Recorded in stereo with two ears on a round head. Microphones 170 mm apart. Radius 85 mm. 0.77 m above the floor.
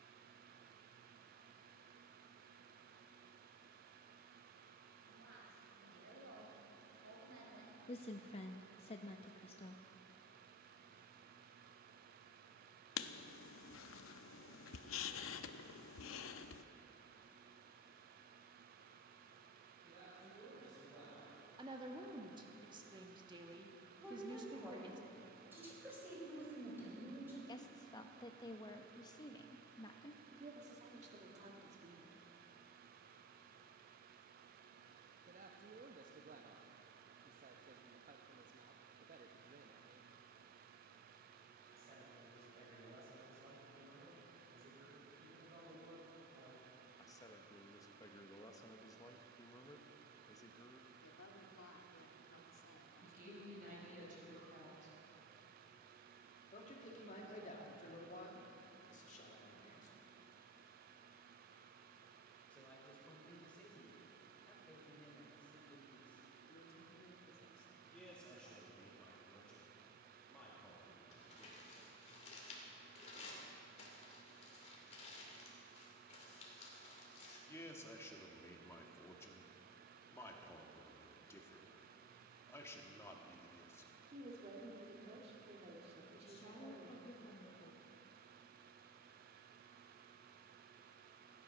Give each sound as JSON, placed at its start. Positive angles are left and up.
{"t": 5.0, "sound": "a woman speaking", "side_deg": -70, "distance_m": 4.0}
{"t": 7.9, "sound": "a woman speaking", "side_deg": 30, "distance_m": 0.6}
{"t": 13.0, "sound": "writing", "side_deg": 80, "distance_m": 0.6}
{"t": 19.8, "sound": "a man speaking", "side_deg": -25, "distance_m": 6.0}
{"t": 21.6, "sound": "a woman speaking", "side_deg": -25, "distance_m": 1.3}
{"t": 24.0, "sound": "a woman speaking", "side_deg": -10, "distance_m": 4.0}
{"t": 27.5, "sound": "a woman speaking", "side_deg": 20, "distance_m": 0.7}
{"t": 30.3, "sound": "a woman speaking", "side_deg": -40, "distance_m": 1.8}
{"t": 35.3, "sound": "a man speaking", "side_deg": -45, "distance_m": 0.6}
{"t": 41.7, "sound": "a man speaking", "side_deg": -35, "distance_m": 4.5}
{"t": 47.0, "sound": "a man speaking", "side_deg": 20, "distance_m": 0.8}
{"t": 51.0, "sound": "a woman speaking", "side_deg": 75, "distance_m": 1.6}
{"t": 53.0, "sound": "a woman speaking", "side_deg": -45, "distance_m": 4.5}
{"t": 56.5, "sound": "a man speaking", "side_deg": 40, "distance_m": 2.0}
{"t": 62.5, "sound": "a man speaking", "side_deg": 5, "distance_m": 3.0}
{"t": 66.5, "sound": "a man speaking", "side_deg": 50, "distance_m": 2.5}
{"t": 67.9, "sound": "a man speaking", "side_deg": 5, "distance_m": 1.6}
{"t": 71.1, "sound": "crumpling", "side_deg": 35, "distance_m": 2.5}
{"t": 77.5, "sound": "a man speaking", "side_deg": 15, "distance_m": 1.4}
{"t": 84.1, "sound": "a woman speaking", "side_deg": -30, "distance_m": 1.8}
{"t": 86.2, "sound": "a woman speaking", "side_deg": 30, "distance_m": 1.3}